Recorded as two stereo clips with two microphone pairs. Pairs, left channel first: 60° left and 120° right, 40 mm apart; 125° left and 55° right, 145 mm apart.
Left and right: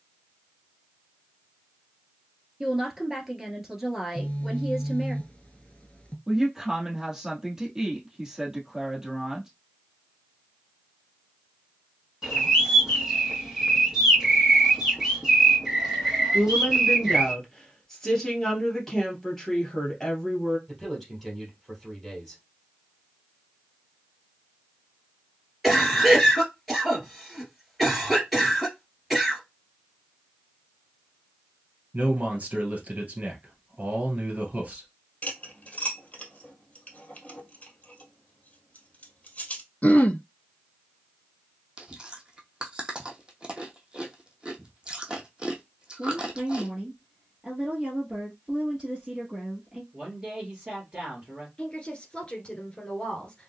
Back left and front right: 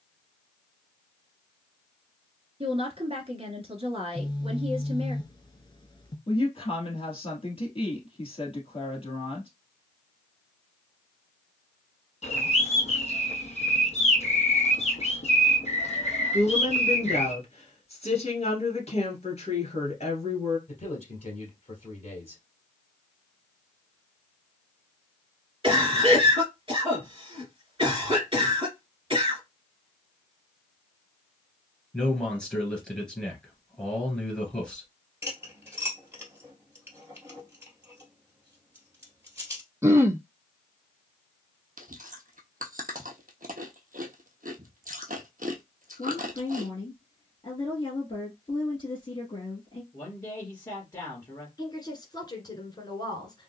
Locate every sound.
2.6 s a woman speaking: 40° right, 1.4 m
4.2 s a phone buzzing: 85° left, 0.7 m
6.3 s a woman speaking: 170° left, 2 m
12.2 s a bird: 165° left, 1.6 m
16.3 s a woman speaking: 140° left, 2.5 m
20.7 s a man speaking: 155° left, 2.5 m
25.6 s a cough: 25° right, 2 m
31.9 s a man speaking: 150° right, 2.0 m
35.2 s cutlery clinking: 15° left, 1.5 m
39.8 s throat clearing: 15° left, 0.6 m
41.8 s chewing: 50° right, 1.0 m
46.0 s a woman speaking: straight behind, 1.7 m
49.9 s a man speaking: 170° right, 2 m
51.6 s a woman speaking: 100° left, 1.5 m